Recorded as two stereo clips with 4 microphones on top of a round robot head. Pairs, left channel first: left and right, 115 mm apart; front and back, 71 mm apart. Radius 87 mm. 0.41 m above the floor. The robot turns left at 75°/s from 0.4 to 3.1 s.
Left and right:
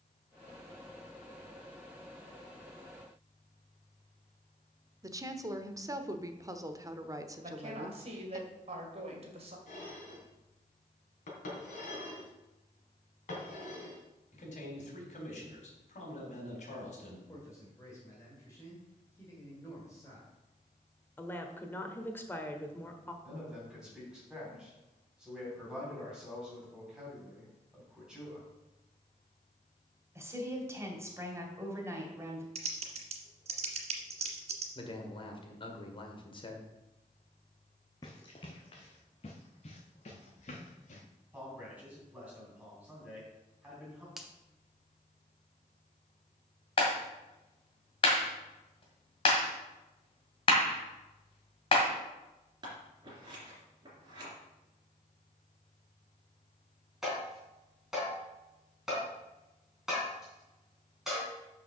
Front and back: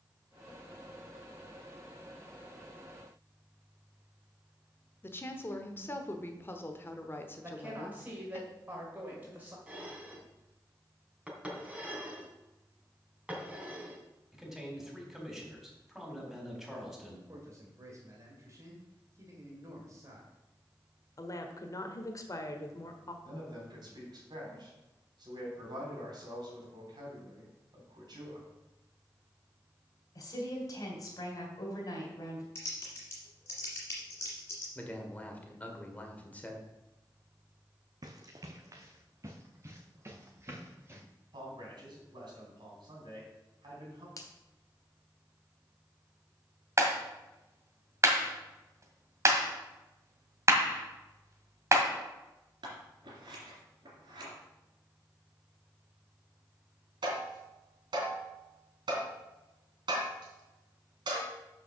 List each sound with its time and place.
5.0 s a woman speaking: 40° right, 1.0 m
7.4 s a woman speaking: 110° right, 2.5 m
9.7 s dishes clattering: 110° left, 2.5 m
14.3 s a man speaking: 95° left, 3.5 m
17.3 s a man speaking: 150° left, 2.5 m
21.2 s a woman speaking: 20° left, 1.4 m
23.2 s a man speaking: 175° right, 4 m
30.1 s a woman speaking: 25° right, 2.5 m
32.5 s typing on a keyboard: 60° right, 1.9 m
34.8 s a man speaking: 65° left, 1.9 m
38.0 s running footsteps: 155° left, 1.4 m; by 41.0 s 125° left, 3.5 m
41.3 s a man speaking: 170° right, 4 m
44.2 s a finger snap: 5° right, 1.4 m
46.8 s a clap: 135° left, 1.9 m
52.6 s scissors: 150° right, 3 m
57.0 s tapping: 175° right, 3 m